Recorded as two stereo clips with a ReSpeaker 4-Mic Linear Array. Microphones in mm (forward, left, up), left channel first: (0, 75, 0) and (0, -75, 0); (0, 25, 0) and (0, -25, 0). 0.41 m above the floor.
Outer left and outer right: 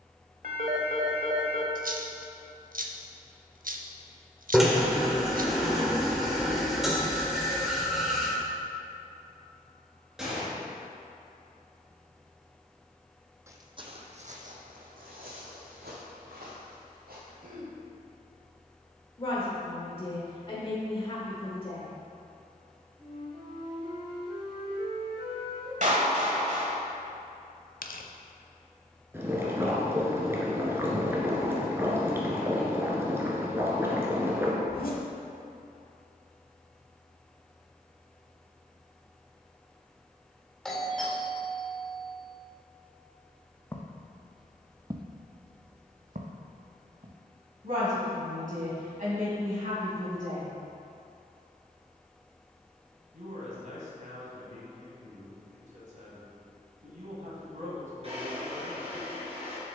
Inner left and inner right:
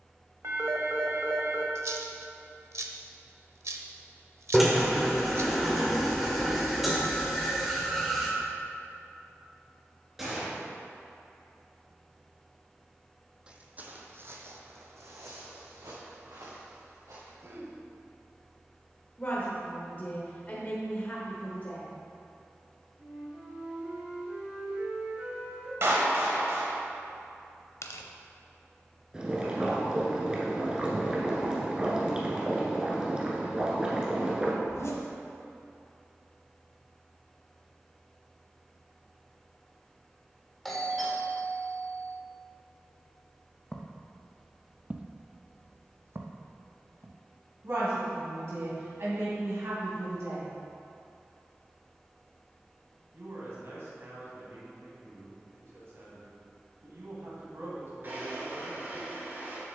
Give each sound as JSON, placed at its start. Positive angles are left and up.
{"t": 0.4, "sound": "a phone ringing", "side_deg": -65, "distance_m": 0.9}
{"t": 1.8, "sound": "a dropped coin", "side_deg": -65, "distance_m": 0.5}
{"t": 4.5, "sound": "a drill", "side_deg": 0, "distance_m": 1.5}
{"t": 10.2, "sound": "a gunshot", "side_deg": -5, "distance_m": 2.5}
{"t": 13.5, "sound": "footsteps", "side_deg": -20, "distance_m": 0.9}
{"t": 17.4, "sound": "throat clearing", "side_deg": -65, "distance_m": 0.8}
{"t": 19.2, "sound": "a woman speaking", "side_deg": 35, "distance_m": 1.0}
{"t": 23.0, "sound": "a flute", "side_deg": -35, "distance_m": 2.0}
{"t": 25.8, "sound": "a clap", "side_deg": -55, "distance_m": 1.3}
{"t": 27.8, "sound": "tearing paper", "side_deg": 70, "distance_m": 0.6}
{"t": 29.1, "sound": "boiling", "side_deg": -15, "distance_m": 1.3}
{"t": 34.6, "sound": "a zipper", "side_deg": 70, "distance_m": 1.0}
{"t": 40.6, "sound": "a doorbell", "side_deg": 5, "distance_m": 1.2}
{"t": 43.7, "sound": "footsteps", "side_deg": 15, "distance_m": 0.8}
{"t": 47.6, "sound": "a woman speaking", "side_deg": -65, "distance_m": 2.5}
{"t": 53.1, "sound": "a man speaking", "side_deg": -55, "distance_m": 2.0}
{"t": 58.0, "sound": "a drawer", "side_deg": -40, "distance_m": 2.5}